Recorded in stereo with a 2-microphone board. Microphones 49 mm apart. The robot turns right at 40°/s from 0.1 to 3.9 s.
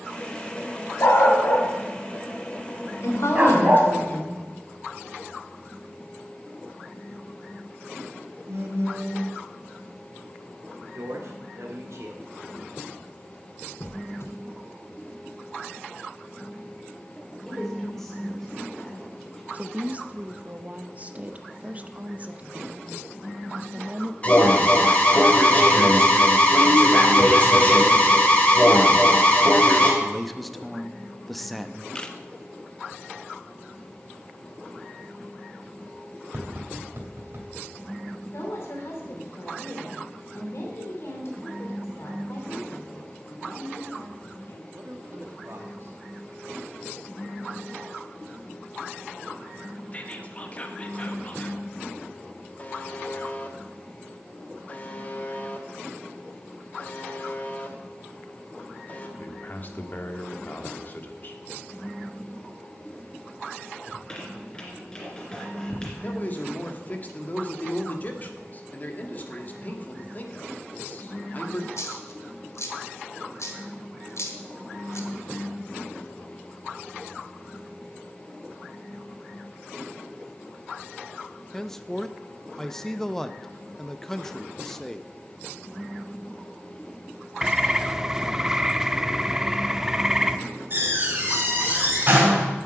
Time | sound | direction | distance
1.0 | a dog barking | 70° left (ahead or behind) | 2.5 m
3.0 | a woman speaking | 100° left | 2.5 m
8.5 | a phone buzzing | 70° right (ahead or behind) | 3.5 m
10.9 | a man speaking | 80° right | 1.6 m
13.8 | a squeak | 65° left (ahead or behind) | 1.3 m
17.5 | a woman speaking | 5° left (ahead or behind) | 2.5 m
19.5 | a woman speaking | 30° right (ahead or behind) | 0.7 m
24.2 | an alarm | 30° left (ahead or behind) | 2 m
30.0 | a man speaking | 5° left (ahead or behind) | 0.7 m
31.9 | a camera shutter | 20° left (ahead or behind) | 0.8 m
36.3 | tapping | 55° right (ahead or behind) | 2.5 m
38.3 | a woman speaking | 65° left (ahead or behind) | 3 m
43.2 | a woman speaking | 75° left (ahead or behind) | 4 m
44.7 | a man speaking | 60° right (ahead or behind) | 2.0 m
49.9 | whispering | 30° left (ahead or behind) | 1.2 m
52.6 | a buzzer | 35° left (ahead or behind) | 1.4 m
59.2 | a man speaking | 40° left (ahead or behind) | 1.4 m
63.9 | a squeak | 20° left (ahead or behind) | 2.5 m
66.0 | a man speaking | 40° left (ahead or behind) | 1.4 m
71.8 | a dropped coin | 80° left | 1.6 m
81.5 | a man speaking | 5° left (ahead or behind) | 0.6 m
87.4 | a bird | 10° right (ahead or behind) | 0.5 m
90.7 | a door slam | 45° right (ahead or behind) | 3.5 m